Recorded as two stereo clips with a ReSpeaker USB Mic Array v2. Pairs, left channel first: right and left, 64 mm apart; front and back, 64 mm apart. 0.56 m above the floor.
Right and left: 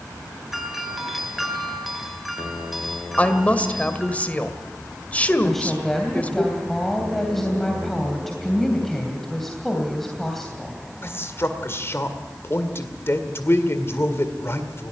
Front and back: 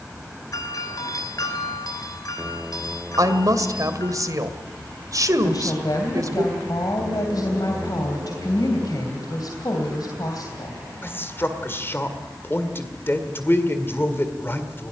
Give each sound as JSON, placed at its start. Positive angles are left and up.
{"t": 0.5, "sound": "a doorbell", "azimuth_deg": 5, "distance_m": 2.5}
{"t": 3.2, "sound": "a woman speaking", "azimuth_deg": -155, "distance_m": 1.9}
{"t": 5.4, "sound": "a woman speaking", "azimuth_deg": -5, "distance_m": 2.5}
{"t": 11.0, "sound": "a man speaking", "azimuth_deg": -45, "distance_m": 2.0}